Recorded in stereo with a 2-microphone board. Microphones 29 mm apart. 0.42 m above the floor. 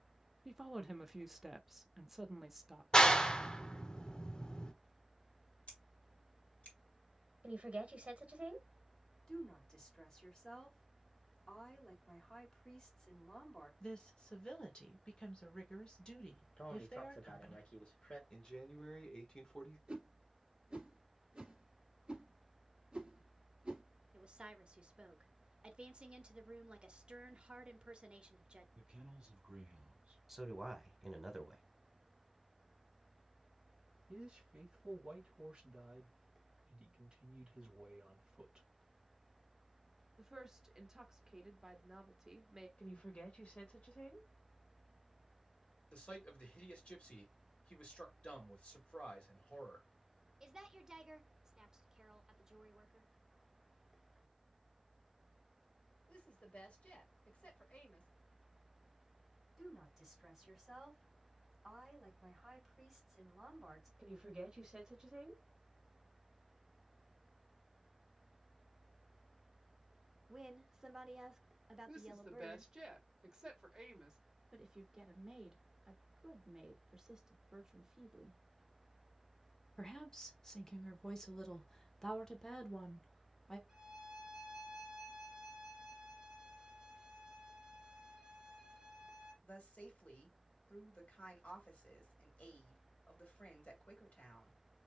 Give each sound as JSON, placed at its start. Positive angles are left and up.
{"t": 0.5, "sound": "a woman speaking", "side_deg": -5, "distance_m": 0.7}
{"t": 2.9, "sound": "a clap", "side_deg": 30, "distance_m": 0.6}
{"t": 5.7, "sound": "scissors", "side_deg": 55, "distance_m": 2.0}
{"t": 7.4, "sound": "a woman speaking", "side_deg": -50, "distance_m": 1.4}
{"t": 9.3, "sound": "a woman speaking", "side_deg": 25, "distance_m": 1.8}
{"t": 13.8, "sound": "a woman speaking", "side_deg": 35, "distance_m": 1.5}
{"t": 16.6, "sound": "a man speaking", "side_deg": 40, "distance_m": 1.7}
{"t": 18.3, "sound": "a man speaking", "side_deg": 30, "distance_m": 1.4}
{"t": 19.9, "sound": "a whoosh", "side_deg": -30, "distance_m": 2.0}
{"t": 24.1, "sound": "a woman speaking", "side_deg": -40, "distance_m": 0.9}
{"t": 28.8, "sound": "a man speaking", "side_deg": -30, "distance_m": 2.5}
{"t": 30.3, "sound": "a man speaking", "side_deg": -5, "distance_m": 1.5}
{"t": 34.1, "sound": "a man speaking", "side_deg": -20, "distance_m": 2.0}
{"t": 40.2, "sound": "a woman speaking", "side_deg": -20, "distance_m": 1.0}
{"t": 42.8, "sound": "a woman speaking", "side_deg": 50, "distance_m": 1.8}
{"t": 45.9, "sound": "a man speaking", "side_deg": 45, "distance_m": 2.0}
{"t": 50.4, "sound": "a woman speaking", "side_deg": -20, "distance_m": 1.0}
{"t": 56.1, "sound": "a woman speaking", "side_deg": 55, "distance_m": 1.7}
{"t": 59.6, "sound": "a woman speaking", "side_deg": -5, "distance_m": 3.0}
{"t": 64.0, "sound": "a woman speaking", "side_deg": -25, "distance_m": 1.4}
{"t": 70.3, "sound": "a woman speaking", "side_deg": -20, "distance_m": 0.8}
{"t": 71.9, "sound": "a woman speaking", "side_deg": -20, "distance_m": 1.5}
{"t": 74.5, "sound": "a woman speaking", "side_deg": -20, "distance_m": 1.1}
{"t": 79.8, "sound": "a woman speaking", "side_deg": 20, "distance_m": 1.1}
{"t": 83.7, "sound": "a violin", "side_deg": -10, "distance_m": 2.5}
{"t": 89.4, "sound": "a woman speaking", "side_deg": 55, "distance_m": 2.0}